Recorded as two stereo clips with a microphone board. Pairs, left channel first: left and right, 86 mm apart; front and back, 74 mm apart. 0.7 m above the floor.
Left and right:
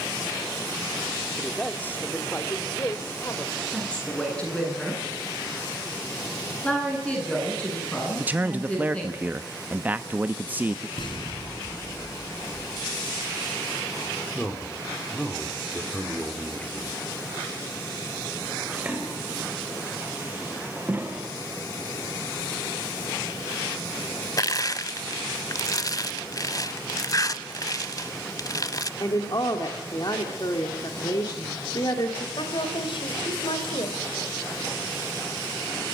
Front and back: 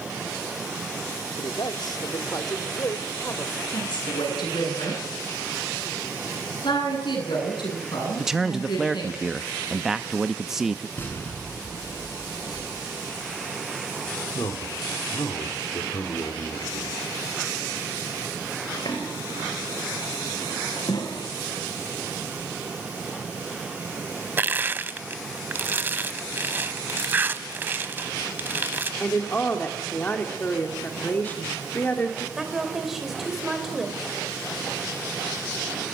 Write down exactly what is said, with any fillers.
The results have been quite good, That's the way to win her. I did go to the pub. He turned to the flare computer and back to what he could see. No, no, return the old unit. And in all that chaotic hurry of preparation, the others... I feel finished. Too smart here.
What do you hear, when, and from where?
1.4 s a man speaking: 10° left, 1.3 m; by 3.6 s 45° left, 2.5 m
3.7 s a woman speaking: 15° left, 10 m
8.2 s a man speaking: 105° right, 0.7 m
11.0 s an explosion: 65° left, 6 m
14.3 s a man speaking: 20° left, 2.5 m
18.7 s footsteps: 15° right, 9.5 m; by 21.3 s 20° right, 5.5 m
24.4 s crushing: 125° left, 0.8 m
29.0 s a woman speaking: 65° left, 2 m
32.4 s a woman speaking: 95° left, 2.5 m